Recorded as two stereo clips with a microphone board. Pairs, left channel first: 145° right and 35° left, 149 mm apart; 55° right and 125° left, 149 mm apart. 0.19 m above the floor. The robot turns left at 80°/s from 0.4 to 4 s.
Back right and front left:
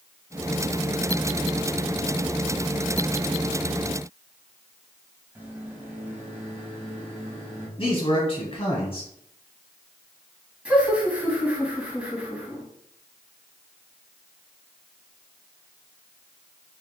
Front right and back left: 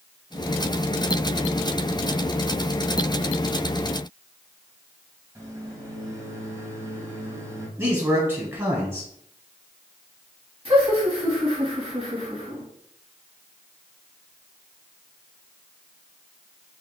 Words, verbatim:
These were of two kinds.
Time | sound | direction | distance
5.3 | a microwave | 90° left | 1.1 m
7.8 | a man speaking | 170° right | 1.5 m
10.7 | laughter | 115° left | 1.7 m